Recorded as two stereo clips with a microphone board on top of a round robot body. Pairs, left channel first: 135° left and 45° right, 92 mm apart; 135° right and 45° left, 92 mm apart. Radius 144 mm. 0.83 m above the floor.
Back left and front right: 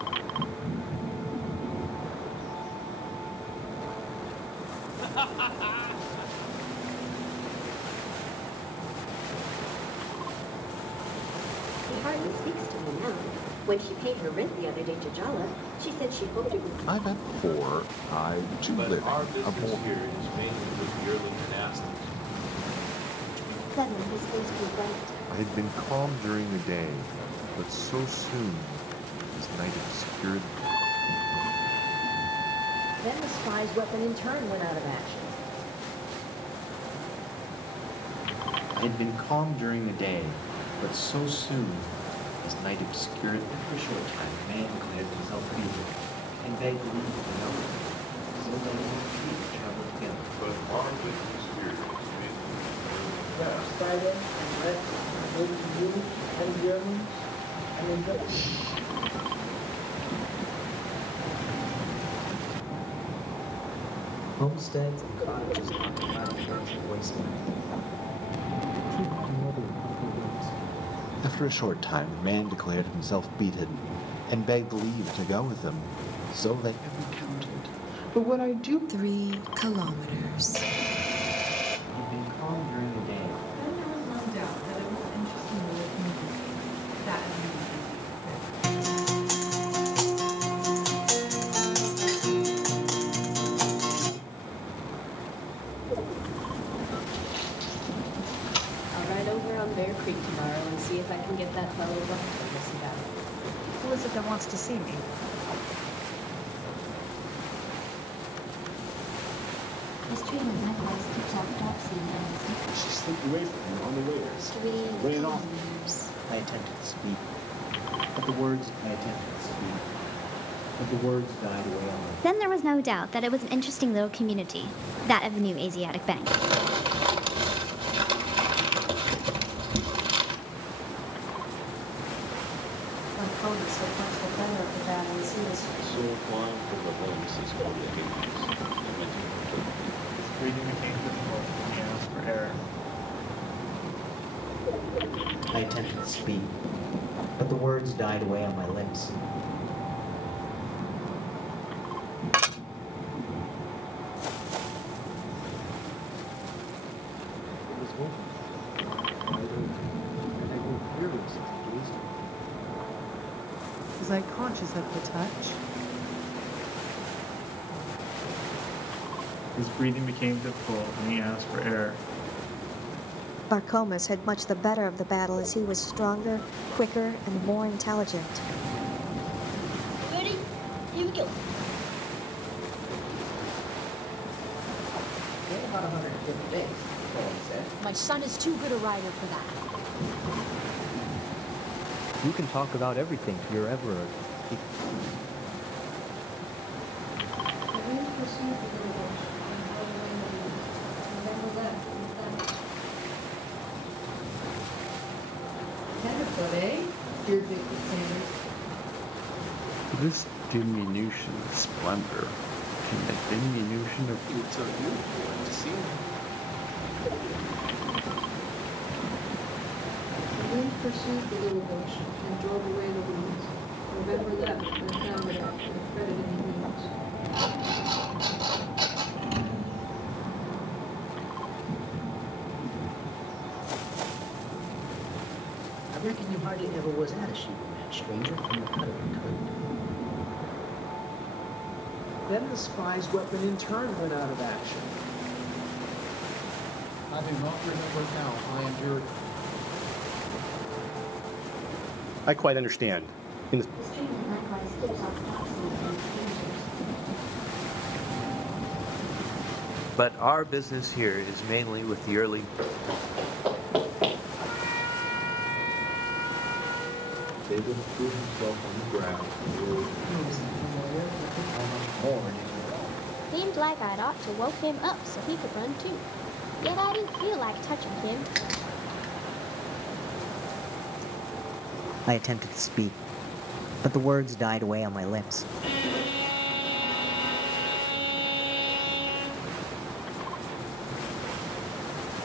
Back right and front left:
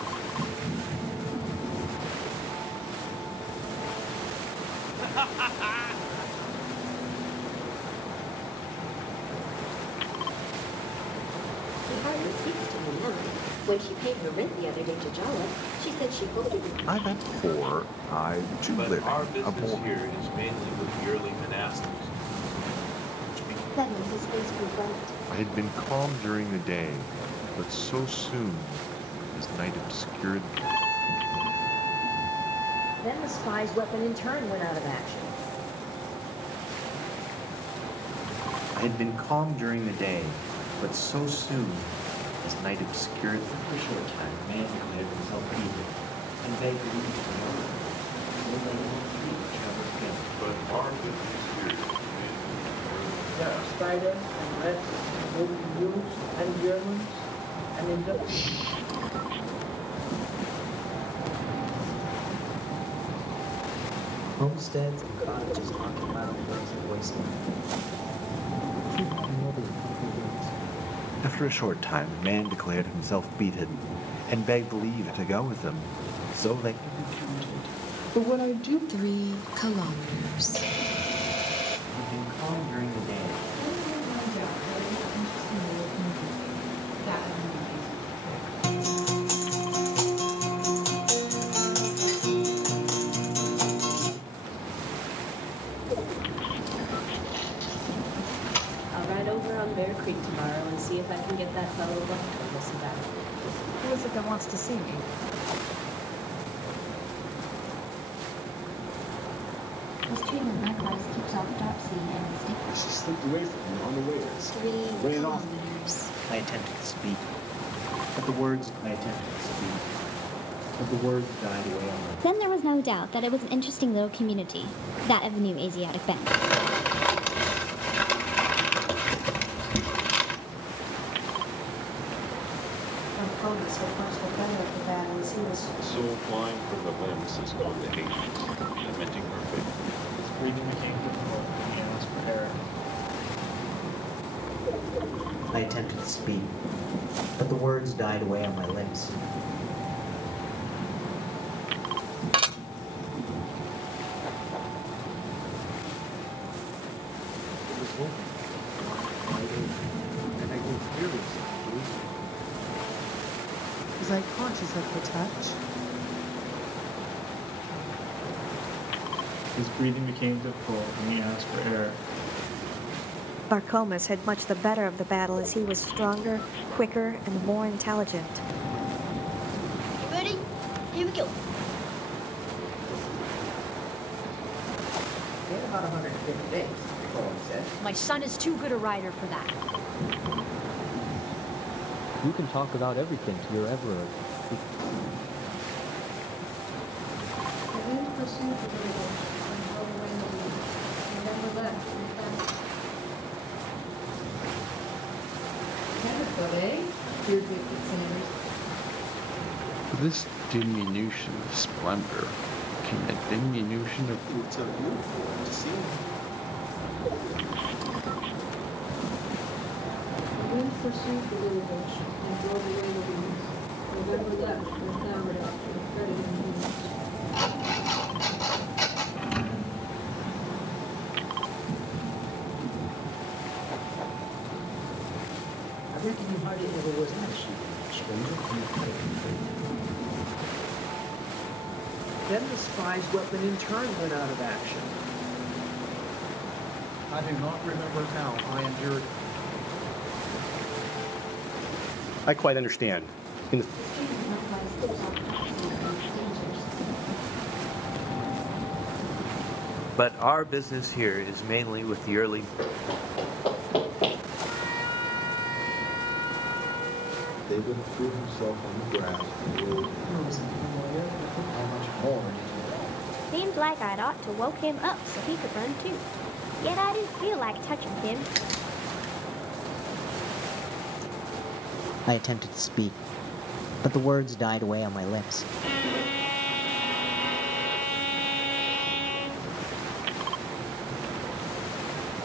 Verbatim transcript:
hardly speaks to me now. When she paid her rent the other day to Jala, she said she hoped it would... I've had four, I two but living. Our business here is mainly with yearling monasters. Suddenly his face grew bright. I had been calm during the day, but so soon as night obscured... Then the spy's weapon in turn went out of action. I had been calm during the day, but so soon as night obscured... For a short time, the man declared himself evil, and begged to leave for no one. But our business here is mainly... Yeah, spider and red, and good to you, and German, and in the... Homesteads and cottages occupied the virgin wasteland. After a short time, the man declared himself beaten, and begged leave to go with them, so they recounted. But what I do... Three kilometers. I've been calm during the day. When I find out that it is interesting way of moving, that would be I'll ride over on Bear Creek tomorrow and see if I can get that fellow Buck told us about. Who is it that wants to see me? She slipped away from him on the wares. Three ran off. I attempted to speak, but the words I attempted to speak, but the words died away on them. Then there was no doubt that it was an interesting little community, that of the New Asiatic Bank. My coat is so much the better of the bad and serious. Soul flying from the limbs is going to Hades, lamenting her fate. His breathing became difficult, and he asked for air. I attempted to speak, but the words died away on my lips. It was open, wide open, and I could hear it bleeding. Was I conscious of her touch? His breathing became difficult, and he asked for air. Barcomas had much the better of the battle as he was stronger, quicker, and more intelligent. You ready? Here we go. In about one hundred fifty days, Cohen said. My son is too good a rider for that. You can talk about everything to your Everard. The wind pursued the village and held away the wind, and then were left in famine. Tenderfoot, eh? Jeered Vicky Sanders. This diminution of splendor came a diminution of... It's so beautiful to see him. The wind pursued the willow bush and drove away the leaves. November left and found it up and fretted in dreams. I reckon you hardly ever was at a shooting match, stranger, from the cutting code. Then the spy's weapon in turn went out of action. I do not remember how I endured it. I quite understand. In the, the student likewise slips off Topsy and Caesars. But our business here is mainly with the early... David threw himself on the grass and rolled. How much more did he know? Seemed like I'd ought to woke him up so he could run too. Yet I didn't feel like touching him. I attempted to speak, but the words died away on my lips.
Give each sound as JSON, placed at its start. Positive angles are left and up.
{"t": 5.0, "sound": "laughter", "azimuth_deg": 95, "distance_m": 1.2}
{"t": 11.9, "sound": "a woman speaking", "azimuth_deg": -115, "distance_m": 4.0}
{"t": 16.9, "sound": "a man speaking", "azimuth_deg": 165, "distance_m": 0.7}
{"t": 18.8, "sound": "a man speaking", "azimuth_deg": -85, "distance_m": 4.0}
{"t": 23.8, "sound": "a woman speaking", "azimuth_deg": 180, "distance_m": 2.0}
{"t": 25.3, "sound": "a man speaking", "azimuth_deg": -60, "distance_m": 0.7}
{"t": 30.6, "sound": "a trumpet", "azimuth_deg": -75, "distance_m": 8.0}
{"t": 33.0, "sound": "a woman speaking", "azimuth_deg": -85, "distance_m": 1.2}
{"t": 38.8, "sound": "a man speaking", "azimuth_deg": 105, "distance_m": 1.6}
{"t": 43.5, "sound": "a man speaking", "azimuth_deg": -125, "distance_m": 9.0}
{"t": 50.4, "sound": "a man speaking", "azimuth_deg": 170, "distance_m": 4.0}
{"t": 53.4, "sound": "a woman speaking", "azimuth_deg": 130, "distance_m": 2.5}
{"t": 58.2, "sound": "breathing", "azimuth_deg": -100, "distance_m": 6.0}
{"t": 64.4, "sound": "a man speaking", "azimuth_deg": 95, "distance_m": 4.0}
{"t": 68.9, "sound": "a man speaking", "azimuth_deg": -85, "distance_m": 1.2}
{"t": 71.2, "sound": "a man speaking", "azimuth_deg": 165, "distance_m": 0.9}
{"t": 76.8, "sound": "a woman speaking", "azimuth_deg": -130, "distance_m": 2.5}
{"t": 78.9, "sound": "a woman speaking", "azimuth_deg": -95, "distance_m": 1.1}
{"t": 80.5, "sound": "a camera shutter", "azimuth_deg": -145, "distance_m": 0.6}
{"t": 81.9, "sound": "a man speaking", "azimuth_deg": 155, "distance_m": 5.0}
{"t": 83.6, "sound": "a woman speaking", "azimuth_deg": -155, "distance_m": 6.5}
{"t": 88.6, "sound": "a guitar", "azimuth_deg": -135, "distance_m": 2.5}
{"t": 97.1, "sound": "sawing", "azimuth_deg": 160, "distance_m": 3.5}
{"t": 98.9, "sound": "a woman speaking", "azimuth_deg": 105, "distance_m": 3.5}
{"t": 103.7, "sound": "a woman speaking", "azimuth_deg": -130, "distance_m": 0.9}
{"t": 110.1, "sound": "a woman speaking", "azimuth_deg": 150, "distance_m": 8.5}
{"t": 112.7, "sound": "a man speaking", "azimuth_deg": -90, "distance_m": 1.7}
{"t": 114.5, "sound": "a woman speaking", "azimuth_deg": -85, "distance_m": 3.0}
{"t": 116.3, "sound": "a man speaking", "azimuth_deg": -50, "distance_m": 1.3}
{"t": 118.8, "sound": "a man speaking", "azimuth_deg": 140, "distance_m": 2.5}
{"t": 122.2, "sound": "a woman speaking", "azimuth_deg": -135, "distance_m": 0.6}
{"t": 126.3, "sound": "crumpling", "azimuth_deg": -65, "distance_m": 2.5}
{"t": 133.2, "sound": "a woman speaking", "azimuth_deg": -170, "distance_m": 6.0}
{"t": 135.8, "sound": "a man speaking", "azimuth_deg": -50, "distance_m": 1.7}
{"t": 140.2, "sound": "a man speaking", "azimuth_deg": -165, "distance_m": 1.6}
{"t": 145.5, "sound": "a man speaking", "azimuth_deg": 170, "distance_m": 4.0}
{"t": 152.3, "sound": "dishes clattering", "azimuth_deg": 20, "distance_m": 1.0}
{"t": 157.7, "sound": "a man speaking", "azimuth_deg": 130, "distance_m": 1.3}
{"t": 164.0, "sound": "a woman speaking", "azimuth_deg": -100, "distance_m": 1.0}
{"t": 169.6, "sound": "a man speaking", "azimuth_deg": 65, "distance_m": 2.0}
{"t": 173.5, "sound": "a woman speaking", "azimuth_deg": 105, "distance_m": 0.6}
{"t": 180.0, "sound": "a child speaking", "azimuth_deg": -40, "distance_m": 1.4}
{"t": 185.5, "sound": "a man speaking", "azimuth_deg": 150, "distance_m": 4.0}
{"t": 187.8, "sound": "a woman speaking", "azimuth_deg": -60, "distance_m": 0.8}
{"t": 192.2, "sound": "a man speaking", "azimuth_deg": -160, "distance_m": 0.5}
{"t": 194.7, "sound": "a gunshot", "azimuth_deg": 180, "distance_m": 1.9}
{"t": 197.7, "sound": "a woman speaking", "azimuth_deg": -95, "distance_m": 8.0}
{"t": 202.4, "sound": "dishes clattering", "azimuth_deg": 105, "distance_m": 5.5}
{"t": 206.0, "sound": "a woman speaking", "azimuth_deg": -115, "distance_m": 5.5}
{"t": 209.9, "sound": "a man speaking", "azimuth_deg": 160, "distance_m": 0.7}
{"t": 214.3, "sound": "a man speaking", "azimuth_deg": -125, "distance_m": 2.5}
{"t": 220.4, "sound": "a woman speaking", "azimuth_deg": -130, "distance_m": 3.5}
{"t": 227.3, "sound": "an alarm clock", "azimuth_deg": -85, "distance_m": 5.0}
{"t": 229.2, "sound": "a thud", "azimuth_deg": -60, "distance_m": 3.0}
{"t": 235.9, "sound": "a man speaking", "azimuth_deg": -135, "distance_m": 3.0}
{"t": 242.3, "sound": "a woman speaking", "azimuth_deg": 105, "distance_m": 1.4}
{"t": 247.1, "sound": "a man speaking", "azimuth_deg": 115, "distance_m": 1.5}
{"t": 252.3, "sound": "a man speaking", "azimuth_deg": -90, "distance_m": 0.7}
{"t": 253.8, "sound": "a woman speaking", "azimuth_deg": -140, "distance_m": 9.5}
{"t": 260.0, "sound": "a man speaking", "azimuth_deg": 175, "distance_m": 0.7}
{"t": 262.6, "sound": "running footsteps", "azimuth_deg": -115, "distance_m": 7.5}
{"t": 264.4, "sound": "a trumpet", "azimuth_deg": 180, "distance_m": 9.0}
{"t": 267.4, "sound": "a man speaking", "azimuth_deg": -120, "distance_m": 3.5}
{"t": 270.1, "sound": "a woman speaking", "azimuth_deg": 175, "distance_m": 9.0}
{"t": 271.5, "sound": "a man speaking", "azimuth_deg": -115, "distance_m": 3.5}
{"t": 273.3, "sound": "a woman speaking", "azimuth_deg": 160, "distance_m": 0.9}
{"t": 278.2, "sound": "a crack", "azimuth_deg": 35, "distance_m": 0.5}
{"t": 282.1, "sound": "a man speaking", "azimuth_deg": -100, "distance_m": 0.5}
{"t": 285.6, "sound": "a violin", "azimuth_deg": 155, "distance_m": 3.5}